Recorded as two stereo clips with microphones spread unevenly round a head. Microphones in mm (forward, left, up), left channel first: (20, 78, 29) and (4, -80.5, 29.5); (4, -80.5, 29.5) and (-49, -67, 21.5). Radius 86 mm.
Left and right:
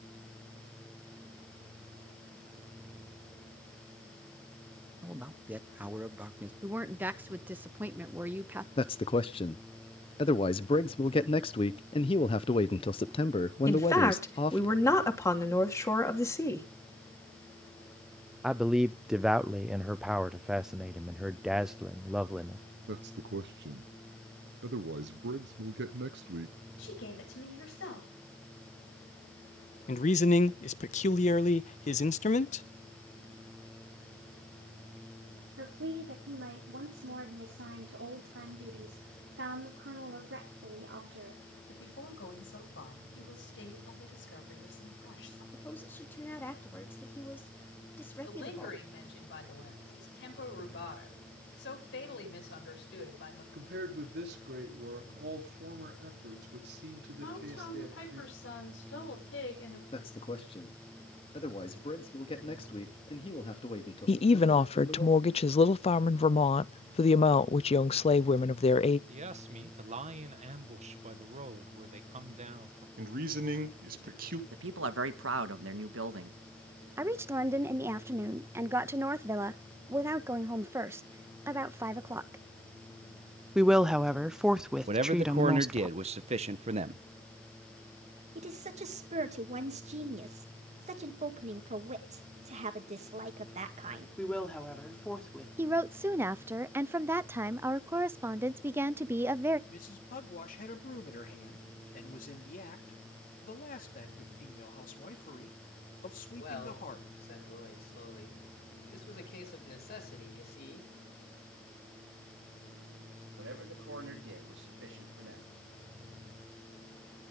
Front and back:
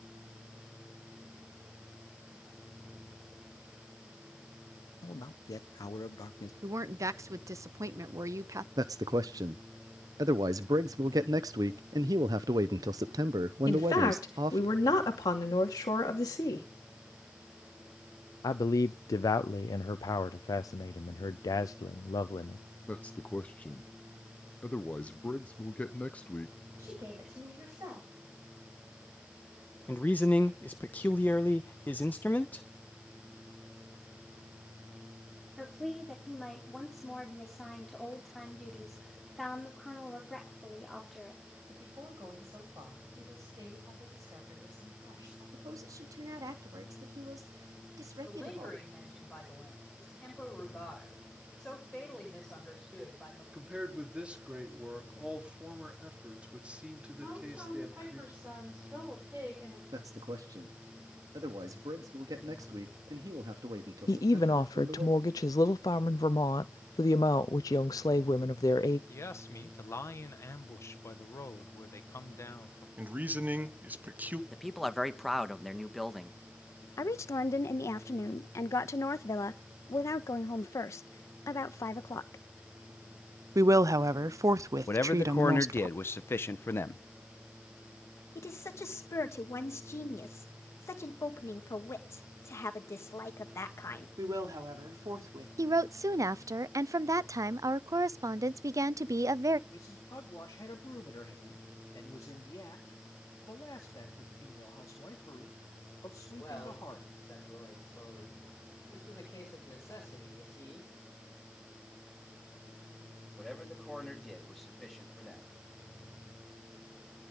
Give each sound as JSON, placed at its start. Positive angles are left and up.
{"t": 5.0, "sound": "a man speaking", "azimuth_deg": -15, "distance_m": 1.1}
{"t": 6.6, "sound": "a woman speaking", "azimuth_deg": -175, "distance_m": 0.9}
{"t": 8.8, "sound": "a man speaking", "azimuth_deg": 145, "distance_m": 0.8}
{"t": 13.7, "sound": "a woman speaking", "azimuth_deg": 10, "distance_m": 2.5}
{"t": 18.4, "sound": "a man speaking", "azimuth_deg": -10, "distance_m": 0.5}
{"t": 22.9, "sound": "a man speaking", "azimuth_deg": -80, "distance_m": 1.1}
{"t": 26.8, "sound": "a woman speaking", "azimuth_deg": 90, "distance_m": 7.5}
{"t": 29.9, "sound": "a man speaking", "azimuth_deg": 50, "distance_m": 0.8}
{"t": 35.6, "sound": "a woman speaking", "azimuth_deg": -100, "distance_m": 4.0}
{"t": 41.7, "sound": "a woman speaking", "azimuth_deg": 100, "distance_m": 8.0}
{"t": 45.5, "sound": "a woman speaking", "azimuth_deg": 160, "distance_m": 3.0}
{"t": 48.2, "sound": "a woman speaking", "azimuth_deg": 70, "distance_m": 8.5}
{"t": 53.5, "sound": "a man speaking", "azimuth_deg": -125, "distance_m": 3.5}
{"t": 57.2, "sound": "a woman speaking", "azimuth_deg": 85, "distance_m": 6.0}
{"t": 59.9, "sound": "a man speaking", "azimuth_deg": 145, "distance_m": 2.5}
{"t": 64.1, "sound": "a woman speaking", "azimuth_deg": 30, "distance_m": 0.5}
{"t": 69.1, "sound": "a man speaking", "azimuth_deg": -50, "distance_m": 1.8}
{"t": 73.0, "sound": "a man speaking", "azimuth_deg": -135, "distance_m": 2.0}
{"t": 74.5, "sound": "a man speaking", "azimuth_deg": -100, "distance_m": 1.6}
{"t": 77.0, "sound": "a woman speaking", "azimuth_deg": -20, "distance_m": 1.1}
{"t": 83.5, "sound": "a woman speaking", "azimuth_deg": 175, "distance_m": 0.8}
{"t": 84.9, "sound": "a man speaking", "azimuth_deg": -45, "distance_m": 0.9}
{"t": 88.3, "sound": "a woman speaking", "azimuth_deg": -50, "distance_m": 2.5}
{"t": 94.2, "sound": "a woman speaking", "azimuth_deg": 170, "distance_m": 3.0}
{"t": 95.6, "sound": "a woman speaking", "azimuth_deg": -175, "distance_m": 0.5}
{"t": 99.7, "sound": "a man speaking", "azimuth_deg": 45, "distance_m": 3.0}
{"t": 106.4, "sound": "a man speaking", "azimuth_deg": 55, "distance_m": 8.0}
{"t": 113.4, "sound": "a man speaking", "azimuth_deg": -105, "distance_m": 8.0}